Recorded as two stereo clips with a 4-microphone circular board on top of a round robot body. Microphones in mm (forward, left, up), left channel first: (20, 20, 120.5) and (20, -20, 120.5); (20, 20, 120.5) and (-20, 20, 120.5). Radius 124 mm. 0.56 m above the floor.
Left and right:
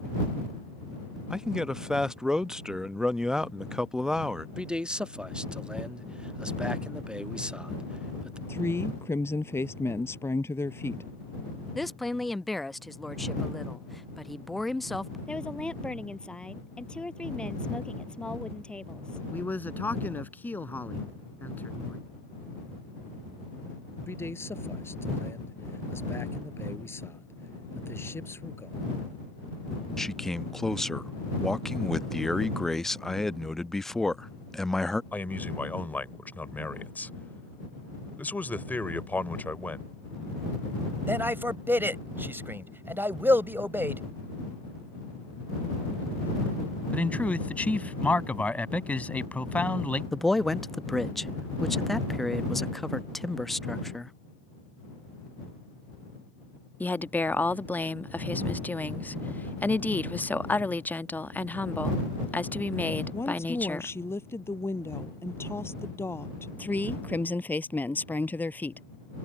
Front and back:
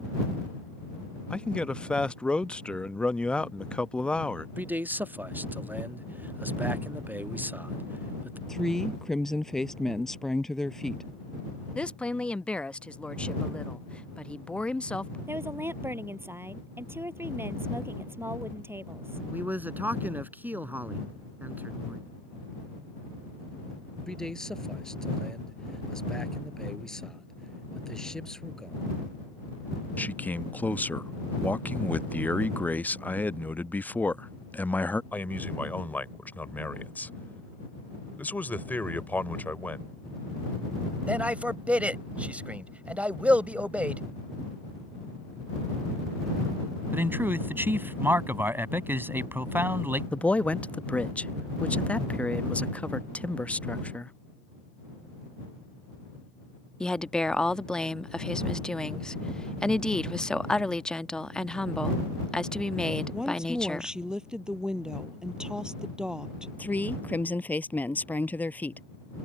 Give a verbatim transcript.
I can get a fast roadster and run you out in a couple of hours. Three days sufficed to land us back in the bay we sought. But the three crimson-faced men sprang to their feet. This plainly embarrassed his lordship a little, but he bore himself. There was a lamp burning inside, and two or three men smoking at small wooden tables. We was a-talking of keel hauling, answered one. Three days sufficed to land us back in the bay we sought, but the ships were gone. She came closer, walking with the airy grace I had noted before, and my heart... I am using my own language, not Marriott's. This was the theory upon which I went. Then I forbid it, she screamed, and I will be obeyed. But in truth, the chief mark of our epic is a profound link. The boy went to the bridge, which at that period was a covered timber structure. He had to bear all the blame of his misdoings, and indeed was so utterly gentle and humble as to be made Once by nature. More, she lifted the window and tossed the dog. Three crimson-faced men sprang to their feet.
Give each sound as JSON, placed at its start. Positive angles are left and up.
{"t": 1.3, "sound": "a man speaking", "azimuth_deg": -30}
{"t": 4.6, "sound": "a man speaking", "azimuth_deg": -150}
{"t": 8.5, "sound": "a woman speaking", "azimuth_deg": 80}
{"t": 11.8, "sound": "a woman speaking", "azimuth_deg": 5}
{"t": 15.3, "sound": "a woman speaking", "azimuth_deg": 160}
{"t": 19.3, "sound": "a man speaking", "azimuth_deg": 140}
{"t": 24.1, "sound": "a man speaking", "azimuth_deg": 75}
{"t": 30.0, "sound": "a man speaking", "azimuth_deg": 15}
{"t": 35.1, "sound": "a man speaking", "azimuth_deg": 45}
{"t": 41.1, "sound": "a man speaking", "azimuth_deg": -120}
{"t": 46.9, "sound": "a man speaking", "azimuth_deg": 150}
{"t": 50.1, "sound": "a man speaking", "azimuth_deg": 10}
{"t": 56.8, "sound": "a woman speaking", "azimuth_deg": 65}
{"t": 63.1, "sound": "a woman speaking", "azimuth_deg": 110}
{"t": 66.6, "sound": "a woman speaking", "azimuth_deg": 45}